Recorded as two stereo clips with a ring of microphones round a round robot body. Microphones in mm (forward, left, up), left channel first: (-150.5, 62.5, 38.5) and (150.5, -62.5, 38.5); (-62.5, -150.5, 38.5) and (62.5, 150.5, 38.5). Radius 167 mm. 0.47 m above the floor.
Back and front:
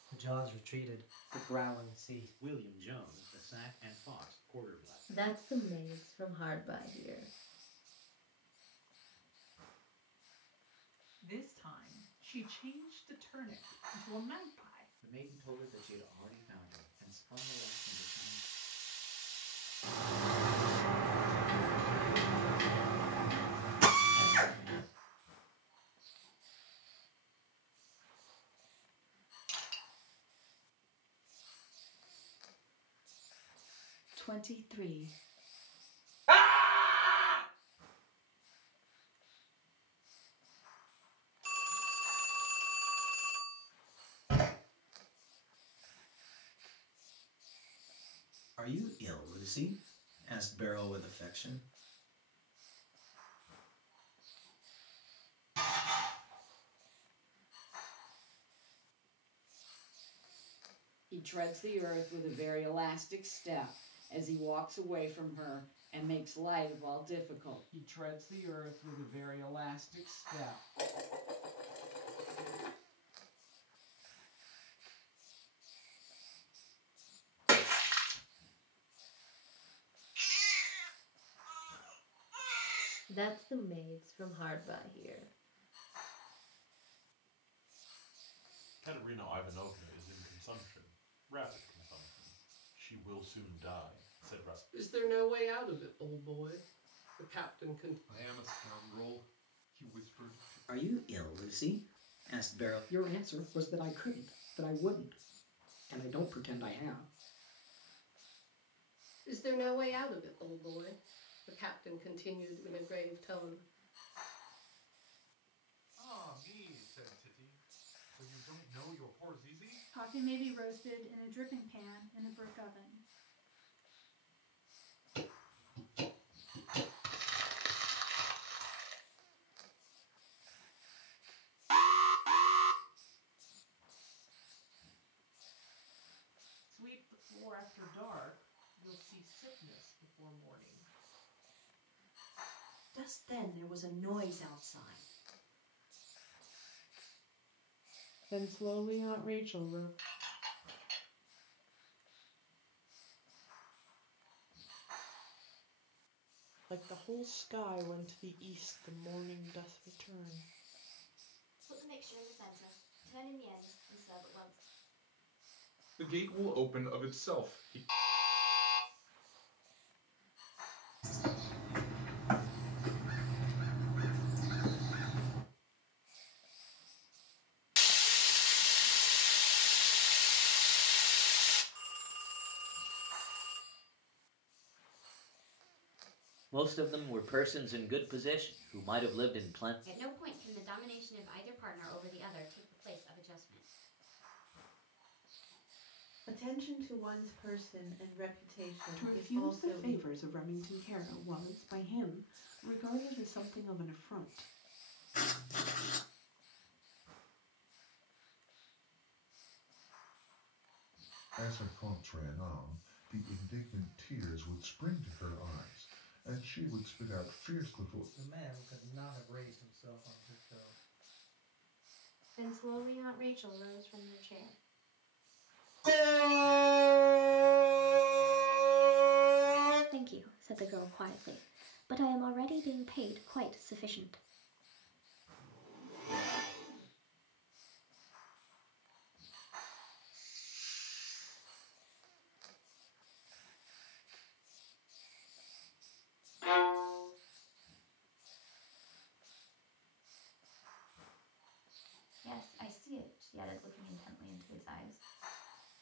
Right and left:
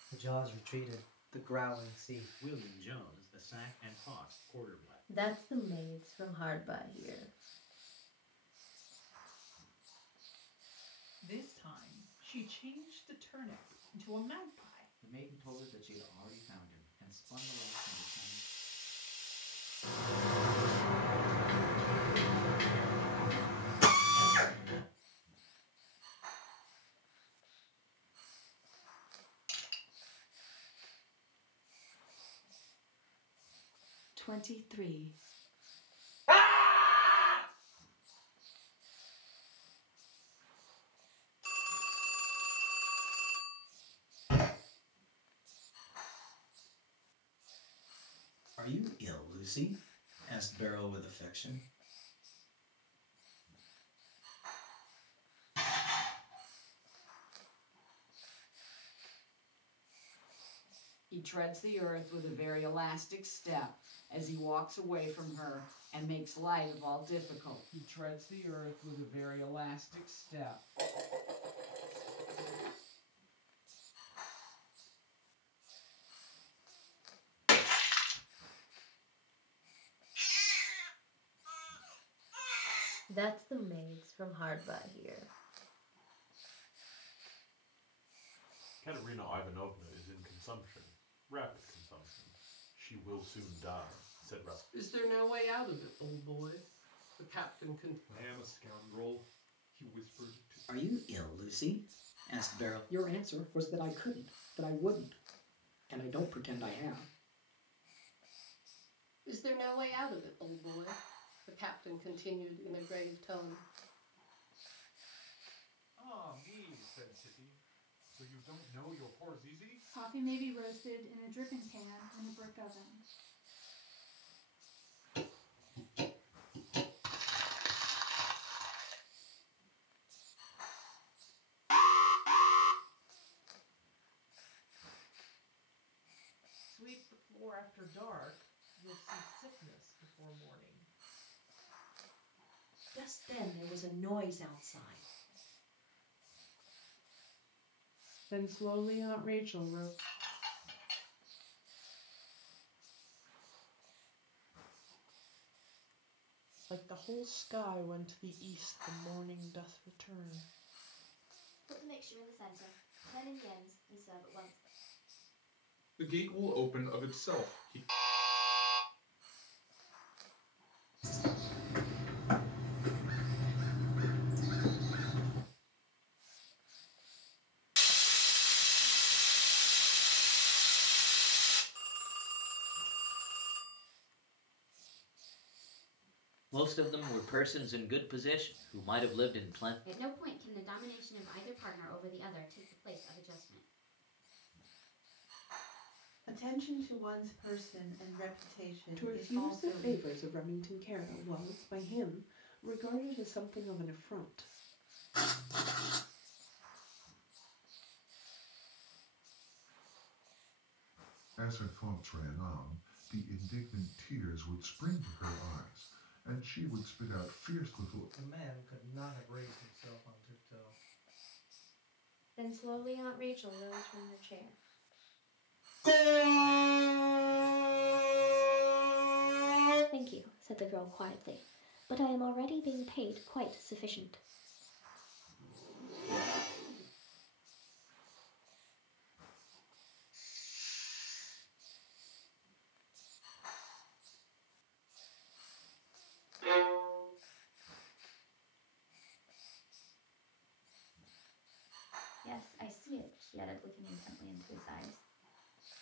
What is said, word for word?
The jaws retreated, the growling sea. William Jones, the sack and Fox quarter black. That's the maids from hard by here. This time, she changed the turnip into a magpie. The maiden told her that she had already found her, and spun the lights into Twenty-three. Are you ill, Lucy? Asked Beryl with affection. He treads the earth with a very elastic step as he walks away from her and makes light of all difficulty. He treads the earth with a very elastic step. That's the maids from hard by here. Katerina Ivanovna is in consumption. Rapid consumption. She will soon die, said Rasputin. Is there no way out of it, old boy? The captain con- I am a scoundrel, he whispered. Are you ill, Lucy? Asked Beryl. Your answer was that I couldn't, that I wouldn't. And I don't pretend I am. Is there no way out of it, old boy? The captain continued in a grave tone. Ah, me, said Titty. So you don't know your poor Zizi? Coffee may be roasted in a dripping pan in a brick oven. Sweep the floor after dark. You'll see sickness before morning. Just then there was a noise outside. Then slowly Aunt Rachel wrote. Like the whole sky when to the east the morning doth return. Put the mixture in the centre, turn in the ends, and serve at once. The gate will open of itself. He Most of them were persons in good position who might have lived in plenty. At no point can the domination of either partner over the other take the place of adjustment. Attention to one's person and reputation. To refuse the favours of Remington Kara was, by him, regarded as something of an affront. As her thoughts ran on, the indignant tears would spring to her eyes, and she would spit out fierce little... The man could not have raised himself on tiptoe. Then slowly Aunt Rachel rose from her chair. Thank you, said the girl quietly, but I am already being paid quite sufficient. Yes, I see it, she added, looking intently into his eyes.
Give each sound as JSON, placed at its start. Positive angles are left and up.
{"t": 0.1, "sound": "a man speaking", "azimuth_deg": -35, "distance_m": 2.0}
{"t": 2.4, "sound": "a man speaking", "azimuth_deg": -70, "distance_m": 1.7}
{"t": 5.1, "sound": "a woman speaking", "azimuth_deg": -155, "distance_m": 1.0}
{"t": 11.2, "sound": "a woman speaking", "azimuth_deg": -45, "distance_m": 2.0}
{"t": 15.0, "sound": "a man speaking", "azimuth_deg": -40, "distance_m": 3.5}
{"t": 17.4, "sound": "frying", "azimuth_deg": -45, "distance_m": 0.8}
{"t": 19.8, "sound": "a sliding door", "azimuth_deg": -50, "distance_m": 1.3}
{"t": 23.8, "sound": "a drill", "azimuth_deg": -55, "distance_m": 2.0}
{"t": 29.5, "sound": "crushing", "azimuth_deg": -30, "distance_m": 2.0}
{"t": 34.2, "sound": "a woman speaking", "azimuth_deg": -155, "distance_m": 1.1}
{"t": 36.3, "sound": "a scream", "azimuth_deg": -30, "distance_m": 1.5}
{"t": 41.4, "sound": "a phone ringing", "azimuth_deg": -70, "distance_m": 1.7}
{"t": 44.3, "sound": "a door slam", "azimuth_deg": -75, "distance_m": 2.0}
{"t": 48.6, "sound": "a man speaking", "azimuth_deg": -50, "distance_m": 2.0}
{"t": 55.6, "sound": "dishes clattering", "azimuth_deg": -40, "distance_m": 3.0}
{"t": 61.1, "sound": "a woman speaking", "azimuth_deg": -90, "distance_m": 1.3}
{"t": 67.7, "sound": "a woman speaking", "azimuth_deg": -50, "distance_m": 3.5}
{"t": 70.8, "sound": "dishes clattering", "azimuth_deg": 130, "distance_m": 1.2}
{"t": 77.5, "sound": "a splash", "azimuth_deg": -105, "distance_m": 1.0}
{"t": 80.2, "sound": "a baby crying", "azimuth_deg": -60, "distance_m": 3.5}
{"t": 83.1, "sound": "a woman speaking", "azimuth_deg": 140, "distance_m": 0.9}
{"t": 88.8, "sound": "a man speaking", "azimuth_deg": -35, "distance_m": 4.0}
{"t": 94.7, "sound": "a woman speaking", "azimuth_deg": -70, "distance_m": 2.0}
{"t": 98.1, "sound": "a man speaking", "azimuth_deg": -50, "distance_m": 2.5}
{"t": 100.7, "sound": "a man speaking", "azimuth_deg": -170, "distance_m": 1.2}
{"t": 102.9, "sound": "a man speaking", "azimuth_deg": -175, "distance_m": 1.1}
{"t": 109.3, "sound": "a woman speaking", "azimuth_deg": 135, "distance_m": 1.3}
{"t": 116.0, "sound": "a man speaking", "azimuth_deg": -45, "distance_m": 4.0}
{"t": 119.9, "sound": "a woman speaking", "azimuth_deg": -5, "distance_m": 1.5}
{"t": 125.2, "sound": "ticking", "azimuth_deg": -60, "distance_m": 2.5}
{"t": 127.0, "sound": "crumpling", "azimuth_deg": 0, "distance_m": 0.9}
{"t": 131.7, "sound": "an alarm", "azimuth_deg": -75, "distance_m": 0.7}
{"t": 136.7, "sound": "a woman speaking", "azimuth_deg": -50, "distance_m": 3.5}
{"t": 142.9, "sound": "a woman speaking", "azimuth_deg": -40, "distance_m": 4.0}
{"t": 148.3, "sound": "a woman speaking", "azimuth_deg": -145, "distance_m": 0.7}
{"t": 150.0, "sound": "dishes clattering", "azimuth_deg": -75, "distance_m": 1.8}
{"t": 156.7, "sound": "a woman speaking", "azimuth_deg": 15, "distance_m": 0.7}
{"t": 161.7, "sound": "a woman speaking", "azimuth_deg": -35, "distance_m": 2.5}
{"t": 166.0, "sound": "a man speaking", "azimuth_deg": -65, "distance_m": 1.3}
{"t": 167.9, "sound": "a buzzer", "azimuth_deg": 160, "distance_m": 1.3}
{"t": 171.0, "sound": "a bird", "azimuth_deg": -50, "distance_m": 3.0}
{"t": 177.8, "sound": "frying", "azimuth_deg": -175, "distance_m": 0.7}
{"t": 181.7, "sound": "a phone ringing", "azimuth_deg": -60, "distance_m": 3.0}
{"t": 186.5, "sound": "a man speaking", "azimuth_deg": -100, "distance_m": 1.0}
{"t": 189.8, "sound": "a woman speaking", "azimuth_deg": -35, "distance_m": 2.5}
{"t": 196.3, "sound": "a woman speaking", "azimuth_deg": -105, "distance_m": 1.6}
{"t": 199.0, "sound": "a woman speaking", "azimuth_deg": -170, "distance_m": 1.2}
{"t": 205.1, "sound": "writing", "azimuth_deg": -170, "distance_m": 0.6}
{"t": 211.4, "sound": "a man speaking", "azimuth_deg": -140, "distance_m": 1.7}
{"t": 218.2, "sound": "a man speaking", "azimuth_deg": -80, "distance_m": 1.8}
{"t": 222.4, "sound": "a woman speaking", "azimuth_deg": -50, "distance_m": 1.6}
{"t": 225.8, "sound": "a shout", "azimuth_deg": -60, "distance_m": 3.0}
{"t": 229.9, "sound": "a woman speaking", "azimuth_deg": -50, "distance_m": 0.8}
{"t": 235.4, "sound": "a zipper", "azimuth_deg": -65, "distance_m": 2.5}
{"t": 240.1, "sound": "a hiss", "azimuth_deg": -75, "distance_m": 1.5}
{"t": 246.4, "sound": "a violin", "azimuth_deg": 125, "distance_m": 0.6}
{"t": 252.2, "sound": "a woman speaking", "azimuth_deg": -165, "distance_m": 1.8}